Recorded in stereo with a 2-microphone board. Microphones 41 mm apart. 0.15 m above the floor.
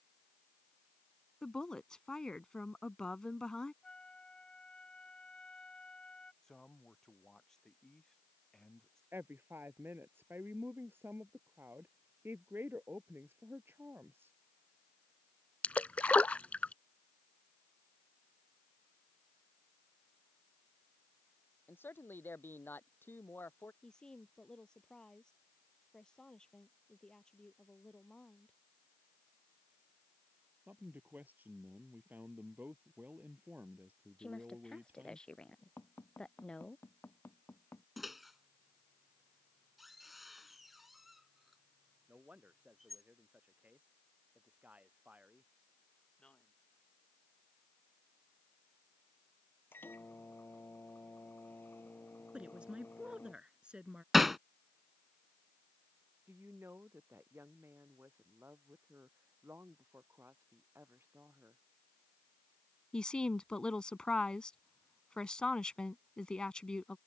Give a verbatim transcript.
The bullets fired from above and behind. Some were to watch the east and every five minutes, by removing some of the crowd, gave greater openings for her charms. And certainly there being not two more fork, he seemed but little surprised, for astonishment is the attribute of a little mind. Stopping to question them, we found them both well informed as to the she must have passed it as she ran, but no. No wonder, says the wizard in such a case, if the sky is fiery. Nine. But it was my brother, said Mark. Do you know that that young man was in love with her long before Crosby ever saw her? He seemed but little surprised, for astonishment is the attribute of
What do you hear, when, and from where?
1.4 s a woman speaking: 15° left (ahead or behind)
3.8 s a flute: 25° left (ahead or behind)
6.4 s a man speaking: 15° left (ahead or behind)
9.1 s a woman speaking: 60° right (ahead or behind)
15.6 s a splash: 35° left (ahead or behind)
21.7 s a man speaking: 60° left (ahead or behind)
23.8 s a woman speaking: 20° left (ahead or behind)
30.7 s a man speaking: 45° right (ahead or behind)
34.2 s a woman speaking: 20° left (ahead or behind)
35.8 s tapping: 65° left (ahead or behind)
38.0 s a microwave: 5° right (ahead or behind)
42.1 s a man speaking: 35° right (ahead or behind)
46.2 s a man speaking: 25° left (ahead or behind)
49.7 s a microwave: 55° left (ahead or behind)
52.3 s a woman speaking: 25° right (ahead or behind)
54.1 s hammering: 5° right (ahead or behind)
56.3 s a woman speaking: 75° right (ahead or behind)
62.9 s a woman speaking: 20° left (ahead or behind)